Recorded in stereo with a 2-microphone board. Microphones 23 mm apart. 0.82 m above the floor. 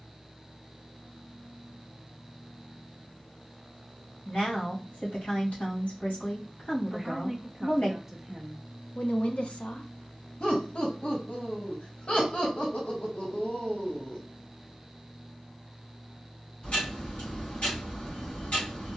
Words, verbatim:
"Now," said the kind tones, briskly, "come, little But girl, how make a we'll make confidant of him? When the wind is soft?" "Hoo, hoo, hoo, hoo! Hoo, hoo, hoo, hoo, hoo!"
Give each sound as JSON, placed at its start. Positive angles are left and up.
{"t": 4.2, "sound": "a woman speaking", "side_deg": 70, "distance_m": 2.5}
{"t": 6.9, "sound": "a woman speaking", "side_deg": -10, "distance_m": 0.6}
{"t": 8.9, "sound": "a woman speaking", "side_deg": 60, "distance_m": 0.7}
{"t": 10.4, "sound": "laughter", "side_deg": 55, "distance_m": 1.5}
{"t": 16.6, "sound": "ticking", "side_deg": 70, "distance_m": 2.5}